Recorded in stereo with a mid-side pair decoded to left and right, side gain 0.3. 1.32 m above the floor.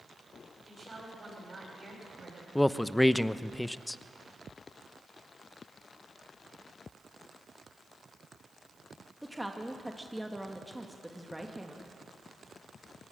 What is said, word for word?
Wolf was raging with impatience. The traveler touched the other on the chest with his right hand.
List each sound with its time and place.
0.6 s a woman speaking: 50° right, 9 m
2.5 s a man speaking: 10° left, 0.8 m
9.2 s a woman speaking: 10° right, 2 m